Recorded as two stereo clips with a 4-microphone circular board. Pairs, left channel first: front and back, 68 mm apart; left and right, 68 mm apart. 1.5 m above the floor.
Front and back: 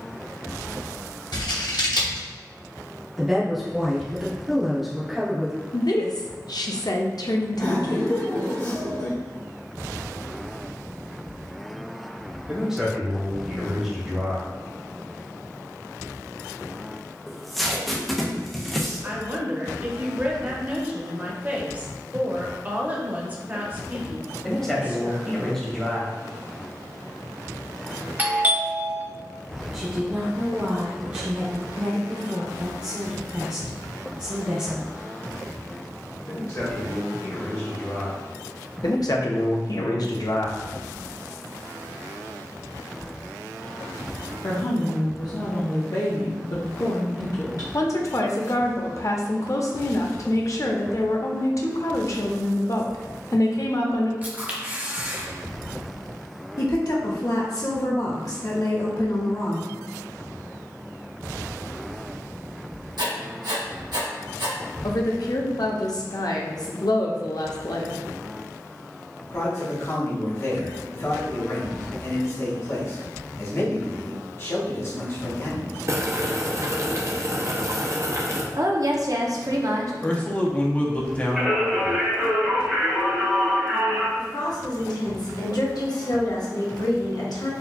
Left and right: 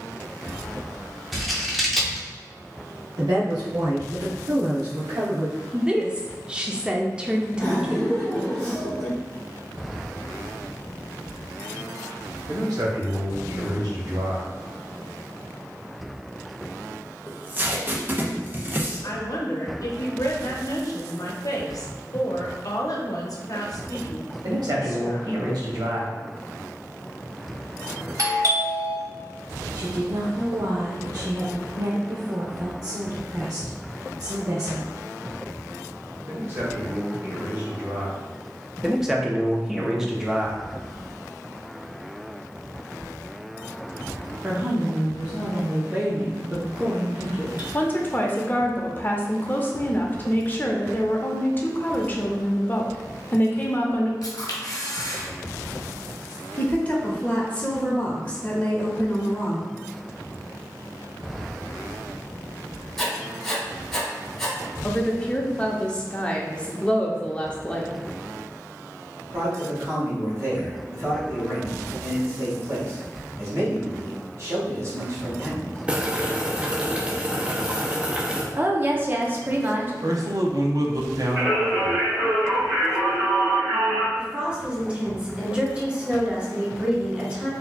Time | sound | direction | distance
1.3 | scissors | straight ahead | 0.8 m
3.2 | a woman speaking | 95° right | 0.6 m
5.7 | a woman speaking | 15° right | 0.5 m
7.6 | laughter | 30° left | 1.3 m
12.5 | a man speaking | 100° right | 1.4 m
17.3 | tape being pulled | 90° right | 0.6 m
19.0 | a woman speaking | 115° left | 0.8 m
24.4 | a man speaking | 85° right | 1.2 m
28.2 | a doorbell | 115° right | 1.1 m
29.7 | a woman speaking | 110° right | 0.6 m
36.3 | a man speaking | 40° right | 1.4 m
38.8 | a man speaking | 5° right | 0.6 m
44.4 | a woman speaking | 25° right | 0.7 m
47.7 | a woman speaking | 30° left | 0.6 m
54.2 | a camera shutter | 115° left | 0.7 m
56.6 | a woman speaking | 25° left | 0.8 m
63.0 | writing | 175° left | 1.1 m
64.8 | a woman speaking | 15° left | 0.6 m
69.2 | a man speaking | 45° right | 1.4 m
75.9 | boiling | 160° right | 0.5 m
78.5 | a woman speaking | 150° right | 0.6 m
80.0 | a man speaking | 70° right | 0.7 m
81.4 | singing | 100° right | 1.7 m
84.2 | a woman speaking | 15° right | 1.0 m